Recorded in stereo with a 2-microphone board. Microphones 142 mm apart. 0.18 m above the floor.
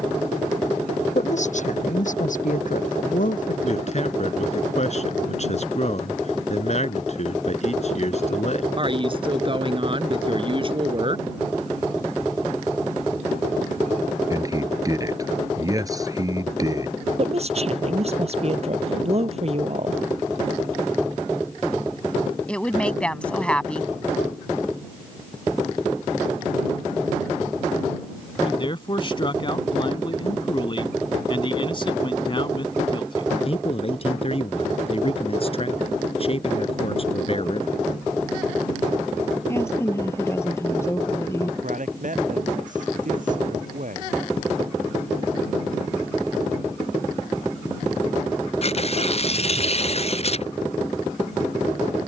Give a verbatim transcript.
But this Chapman's must be a dreadful blow for We are tampered with a question which has grown in magnitude by each year's delay. Are you still going on with your usual work? And he did it. Yes, he did. But Miss Channing, this must be a dreadful blow for you all. It would make them so happy. He therefore struck out blindly and cruelly, and the innocent went down with the guilty. April of eighteen thirty-one, they recommenced trapping, shaping their course for Bear River. Asked him half a dozen times over, and Braddock met with his way.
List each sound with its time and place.
1.1 s a woman speaking: 60° left (ahead or behind); by 3.5 s 75° left (ahead or behind)
3.6 s a man speaking: 55° left (ahead or behind)
8.8 s a woman speaking: 40° right (ahead or behind)
14.3 s a man speaking: 25° right (ahead or behind)
17.2 s a woman speaking: 50° right (ahead or behind)
22.5 s a woman speaking: 10° left (ahead or behind)
28.4 s a man speaking: 40° left (ahead or behind)
33.3 s a man speaking: 45° left (ahead or behind)
39.5 s a woman speaking: 20° left (ahead or behind)
41.6 s a man speaking: 70° right (ahead or behind)
48.6 s tearing paper: 45° left (ahead or behind)